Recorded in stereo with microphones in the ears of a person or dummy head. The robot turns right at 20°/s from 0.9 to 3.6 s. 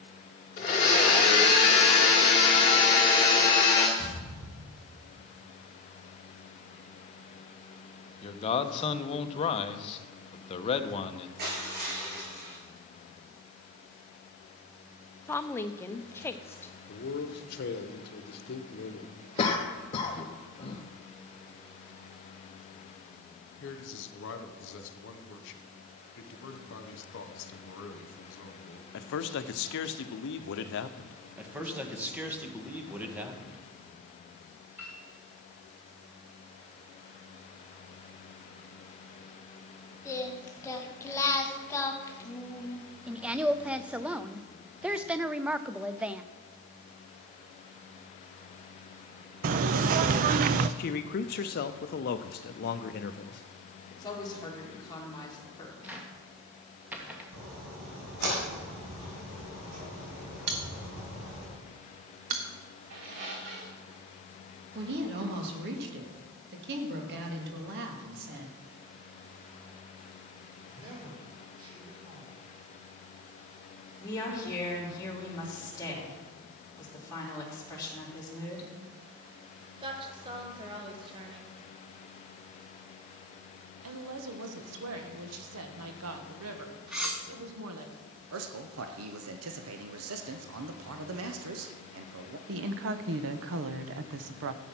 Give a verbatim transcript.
Your godson won't rise, but the red one. Tom Lincoln, Taste. The world's trail into a distinct memory. Here does this arrival possess one virtue. It diverted Bobby's thoughts temporarily from his own world. At first I could scarcely believe what had happened. At first I could scarcely believe what had happened. In annual plants alone, there's been a remarkable advance. She recruits herself with a locust at longer intervals. It's always harder to economize the fur. When he had almost reached it, the king broke out into a laugh and said, "We are here, and here we must stay," was the final expression of his mood. Such thoughts are always turning. And Eliza wasn't swearing when she said, "My God, the river." It was more like Erskine thought he was anticipating resistance on the part of the masters. The incognita colored at this abrupt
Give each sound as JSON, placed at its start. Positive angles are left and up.
{"t": 0.6, "sound": "a blender", "side_deg": 20, "distance_m": 1.3}
{"t": 4.0, "sound": "a thud", "side_deg": -15, "distance_m": 4.5}
{"t": 8.2, "sound": "a man speaking", "side_deg": 35, "distance_m": 1.0}
{"t": 11.4, "sound": "crushing", "side_deg": -50, "distance_m": 5.5}
{"t": 15.3, "sound": "a woman speaking", "side_deg": 15, "distance_m": 0.6}
{"t": 16.9, "sound": "a man speaking", "side_deg": 60, "distance_m": 1.2}
{"t": 19.4, "sound": "a cough", "side_deg": 30, "distance_m": 1.1}
{"t": 23.6, "sound": "a man speaking", "side_deg": 70, "distance_m": 1.4}
{"t": 28.9, "sound": "a man speaking", "side_deg": 65, "distance_m": 0.7}
{"t": 31.4, "sound": "a man speaking", "side_deg": -10, "distance_m": 1.6}
{"t": 34.8, "sound": "a piano", "side_deg": -15, "distance_m": 3.5}
{"t": 40.0, "sound": "singing", "side_deg": 15, "distance_m": 1.4}
{"t": 43.1, "sound": "a woman speaking", "side_deg": -5, "distance_m": 0.5}
{"t": 49.4, "sound": "knocking", "side_deg": -45, "distance_m": 0.5}
{"t": 50.8, "sound": "a man speaking", "side_deg": 50, "distance_m": 0.5}
{"t": 53.9, "sound": "a woman speaking", "side_deg": 25, "distance_m": 2.5}
{"t": 55.8, "sound": "a cupboard door", "side_deg": -10, "distance_m": 1.8}
{"t": 57.3, "sound": "a splash", "side_deg": -80, "distance_m": 6.0}
{"t": 60.5, "sound": "a bell", "side_deg": -20, "distance_m": 0.7}
{"t": 62.9, "sound": "a squeak", "side_deg": -40, "distance_m": 2.0}
{"t": 64.8, "sound": "a woman speaking", "side_deg": -60, "distance_m": 2.0}
{"t": 70.7, "sound": "a man speaking", "side_deg": -30, "distance_m": 5.5}
{"t": 74.0, "sound": "a woman speaking", "side_deg": 20, "distance_m": 3.5}
{"t": 79.8, "sound": "a woman speaking", "side_deg": -30, "distance_m": 1.5}
{"t": 83.8, "sound": "a woman speaking", "side_deg": -85, "distance_m": 1.4}
{"t": 86.9, "sound": "cutlery clinking", "side_deg": 0, "distance_m": 1.2}
{"t": 88.3, "sound": "a man speaking", "side_deg": -85, "distance_m": 0.9}
{"t": 92.5, "sound": "a woman speaking", "side_deg": -65, "distance_m": 0.9}